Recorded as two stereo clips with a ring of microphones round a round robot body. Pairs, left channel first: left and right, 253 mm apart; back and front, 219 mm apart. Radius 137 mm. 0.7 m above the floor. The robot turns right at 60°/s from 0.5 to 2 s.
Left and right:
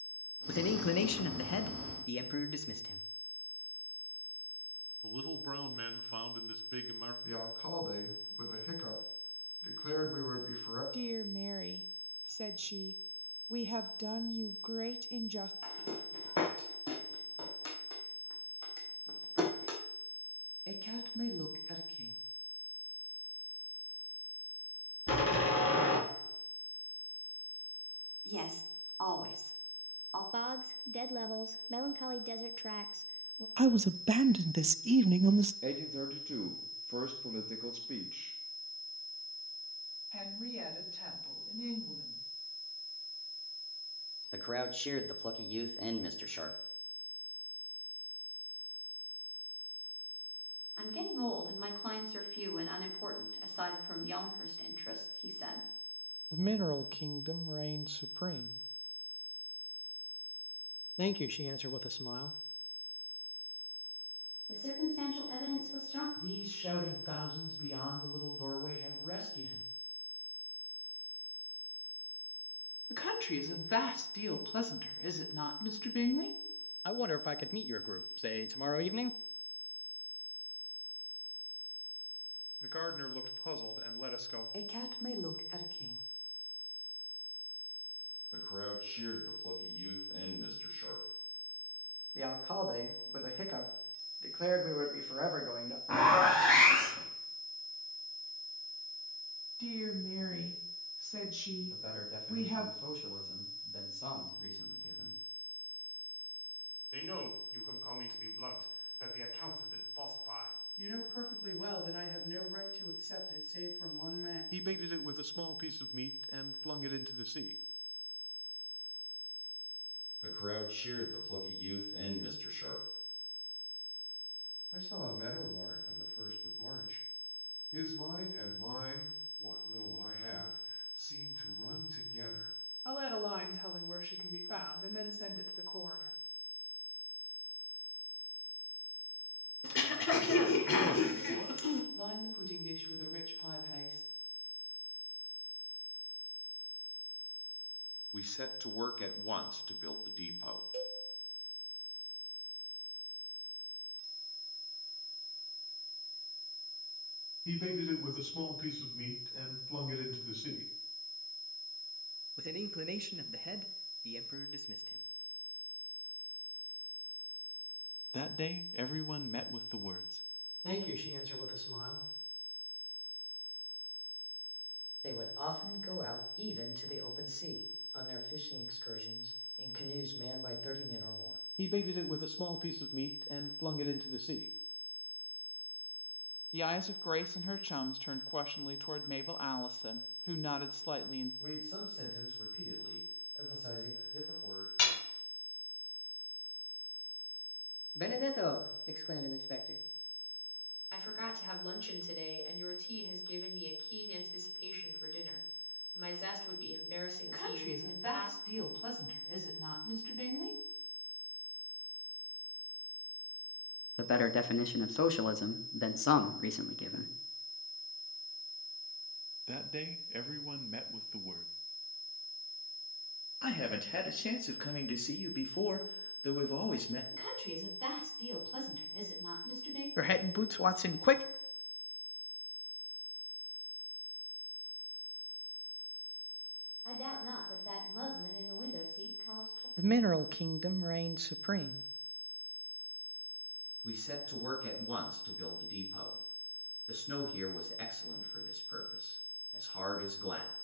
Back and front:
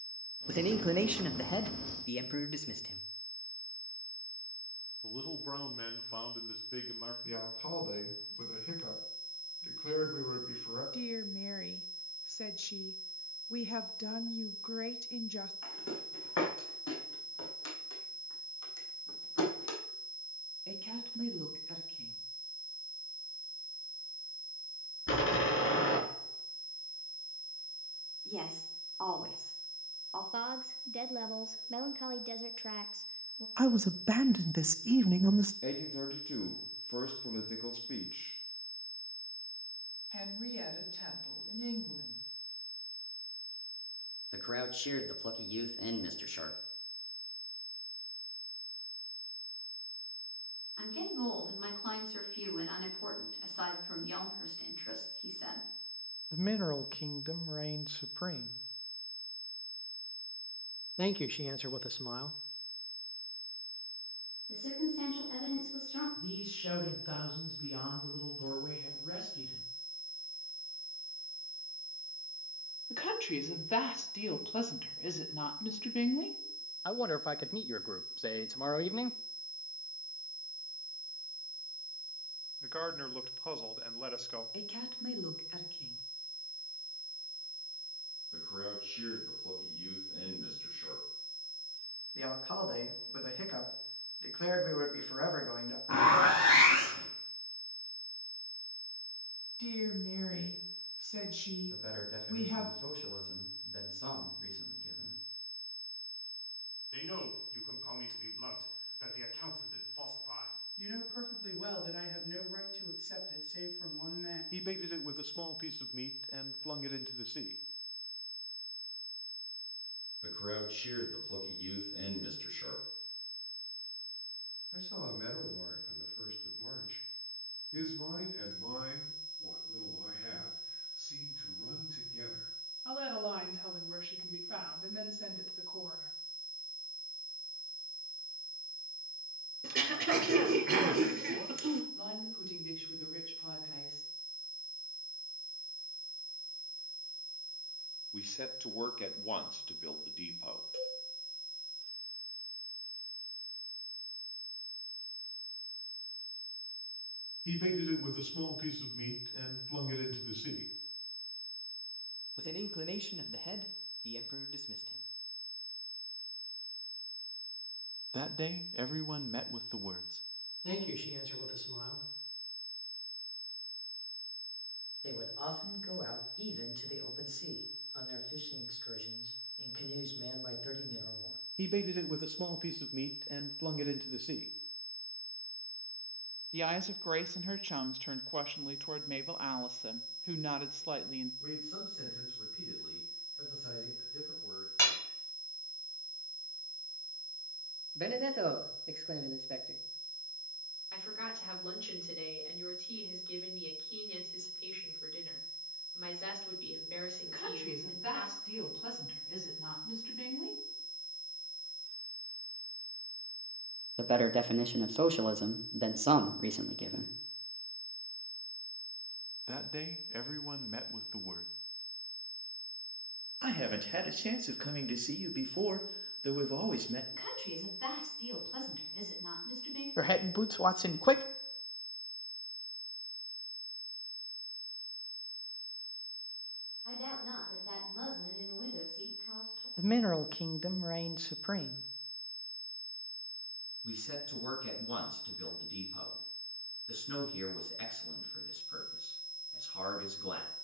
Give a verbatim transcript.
With an inclination of the head, the emperor dismissed him. The little brown men found in this big American. The alcalde, with a hiccup, declared we would be forever. Dear Mary, said she, we have done you great injustice. A cat may look at a king. Yes, always. Bogs, dead levels, melancholy desert tracks. I was abandoned this evening on the... eighteen thirty-two, first political speech. Henrietta Temple in England. The crowd cheered the plucky youth and Mister Sharp. I'm getting old and my clients are few and unimportant, aside from the Elmhurst interests, he said. The mineral kingdom reigned supreme. Thank you, she answered with a smile. The circumstantial evidence was strong. These shouting thousands beyond the little doorway had rescued him. The country is a vast deal pleasanter, is it not, Mister Bingley? I wonder if I could meet your group, say, tomorrow evening? The gardener looked puzzled and let us go. A cat may look at a king. The crowd cheered the plucky youth and Mister Sharp. The alcalde, with a hiccup, declared we would be forever going to... Dear Mary, said she, a better definition we have... of socialism than some recently given. They know, you compel me to be blunt, that the accounts have been falsified. You know perfectly well that I have no right to accept it save from one man. He baited it with a small piece of meat and flung it into the sea. The crowd cheered the plucky youth and Mister Sharp. I saw a meadowlark on the first of March. His mind and mine, what little I had, seemed to run together. I'll add a line telling where she can be found and then send it to the coroner. Line the pudding dish with a rich pie paste. We set to work at once to build the depot. He baited it with a small piece of meat and flung it into the sea. With an inclination of the head, the emperor dismissed him. That day, everyone met with the words. Thank you, she answered with a smile. They would often go out even to the open sea on their fishing excursions in canoes manned by thirty men or more. He baited it with a small piece of meat and flung it into the sea. The eyes of Grace and her chums turned questioningly toward Mabel Allison, who nodded slightly and read some sentence repeatedly, emphasizing a different word. Benedetto! Exclaimed an inspector. I forgot to have luncheon today, and your tea has given me a keen anticipation for dinner. My zest would be embarrassing to you. The country is a vast deal pleasanter, is it not, Mister Bingley? A better definition of socialism than some recently given. That day, everyone met with the word. I haven't had a chance of coming to see you before, though we've always met. The country is a vast deal pleasanter, is it not, Mister Bingley? Your hat and boots, Watson, quick! I doubt not that that muslin in the window seat cost... The mineral kingdom reigned supreme. We set to work at once to build the depot. The snow here was excellent for this purpose, as hard as glass.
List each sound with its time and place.
0.5 s a man speaking: 45° left, 0.9 m; by 3.0 s 135° left, 0.9 m
5.0 s a man speaking: 105° right, 1.2 m
7.2 s a man speaking: 130° left, 3.5 m
10.9 s a woman speaking: 150° right, 0.7 m
15.6 s footsteps: 155° left, 4 m; by 19.8 s 170° right, 2.0 m
20.7 s a woman speaking: 45° right, 1.6 m
25.1 s a door slam: 155° left, 6 m
28.2 s a woman speaking: 85° right, 1.7 m
30.3 s a woman speaking: 40° right, 0.8 m
33.6 s a man speaking: 65° right, 0.5 m
35.6 s a man speaking: 140° right, 1.1 m
40.1 s a woman speaking: 150° left, 4 m
44.3 s a man speaking: 175° left, 1.5 m
50.8 s a woman speaking: 175° right, 4 m
56.3 s a man speaking: 100° right, 0.5 m
61.0 s a man speaking: 100° left, 0.5 m
64.5 s a woman speaking: 175° left, 5 m
66.2 s a man speaking: 170° left, 3.5 m
72.9 s a woman speaking: 125° left, 1.8 m
76.8 s a man speaking: 115° left, 0.6 m
82.6 s a man speaking: 85° left, 1.2 m
84.5 s a woman speaking: 170° left, 1.6 m
88.3 s a man speaking: 175° right, 3.5 m
92.2 s a man speaking: 165° right, 2.5 m
95.9 s a zipper: 175° left, 4.5 m
99.6 s a woman speaking: 165° left, 5.5 m
101.7 s a man speaking: 160° left, 4 m
106.9 s a man speaking: 175° right, 4 m
110.8 s a man speaking: 150° left, 6 m
114.5 s a man speaking: 95° right, 0.8 m
120.2 s a man speaking: 150° left, 5 m
124.7 s a man speaking: 160° left, 6 m
127.7 s a man speaking: 175° left, 6 m
132.8 s a woman speaking: 10° right, 2.5 m
139.6 s throat clearing: 45° left, 2.5 m
141.9 s a woman speaking: 160° left, 5.5 m
148.1 s a man speaking: 130° left, 1.3 m
150.7 s a cowbell: 35° right, 1.7 m
157.4 s a man speaking: 170° left, 5.5 m
162.4 s a man speaking: 55° right, 0.9 m
168.1 s a man speaking: 50° left, 0.7 m
170.6 s a man speaking: 175° left, 7 m
175.0 s a man speaking: 175° right, 3 m
181.6 s a man speaking: 25° left, 0.8 m
186.5 s a woman speaking: 35° left, 0.7 m
191.4 s a man speaking: 160° right, 3.5 m
194.8 s hammering: 105° left, 2.5 m
197.9 s a man speaking: 45° left, 1.7 m
200.9 s a woman speaking: 145° left, 4.5 m
207.3 s a woman speaking: 170° left, 7 m
214.0 s a man speaking: 60° left, 1.1 m
219.5 s a man speaking: 70° right, 0.9 m
223.4 s a man speaking: 40° left, 1.4 m
227.1 s a woman speaking: 160° right, 3.5 m
230.0 s a man speaking: 115° left, 0.9 m
236.8 s a woman speaking: 175° left, 3 m
239.8 s a man speaking: 95° right, 0.5 m
243.8 s a man speaking: 175° right, 6.5 m